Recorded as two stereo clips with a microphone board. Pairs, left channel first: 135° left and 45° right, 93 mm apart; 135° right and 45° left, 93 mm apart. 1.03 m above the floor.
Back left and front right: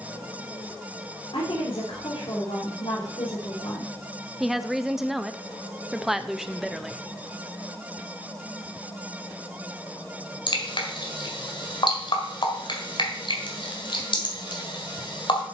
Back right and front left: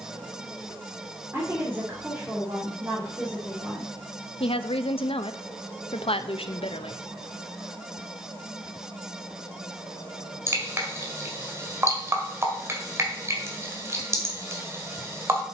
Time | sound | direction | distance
1.3 | a woman speaking | 110° left | 2.5 m
4.4 | a woman speaking | 130° right | 0.7 m
10.5 | dripping | 105° left | 1.7 m